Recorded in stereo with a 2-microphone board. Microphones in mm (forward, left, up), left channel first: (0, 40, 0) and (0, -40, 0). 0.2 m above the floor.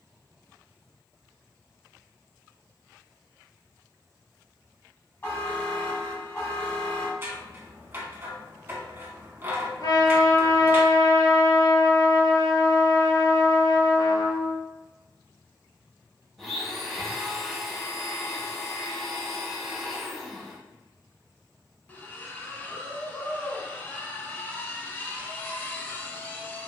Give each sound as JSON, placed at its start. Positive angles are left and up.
{"t": 5.2, "sound": "a buzzer", "side_deg": 25, "distance_m": 1.0}
{"t": 7.2, "sound": "scissors", "side_deg": -30, "distance_m": 0.7}
{"t": 9.8, "sound": "a trumpet", "side_deg": 55, "distance_m": 0.8}
{"t": 16.4, "sound": "a blender", "side_deg": 5, "distance_m": 0.9}
{"t": 21.9, "sound": "a splash", "side_deg": 25, "distance_m": 0.5}